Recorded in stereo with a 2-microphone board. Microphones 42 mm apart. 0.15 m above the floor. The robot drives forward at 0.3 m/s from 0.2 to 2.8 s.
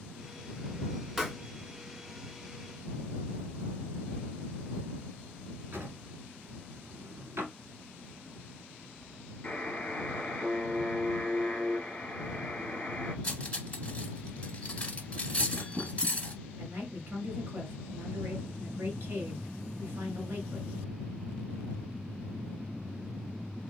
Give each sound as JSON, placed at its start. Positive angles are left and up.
{"t": 1.2, "sound": "a pop", "side_deg": -5, "distance_m": 1.0}
{"t": 5.7, "sound": "a drawer", "side_deg": -60, "distance_m": 1.5}
{"t": 9.4, "sound": "a buzzer", "side_deg": 20, "distance_m": 2.5}
{"t": 13.2, "sound": "cutlery clinking", "side_deg": 30, "distance_m": 1.1}
{"t": 16.6, "sound": "a man speaking", "side_deg": -45, "distance_m": 2.0}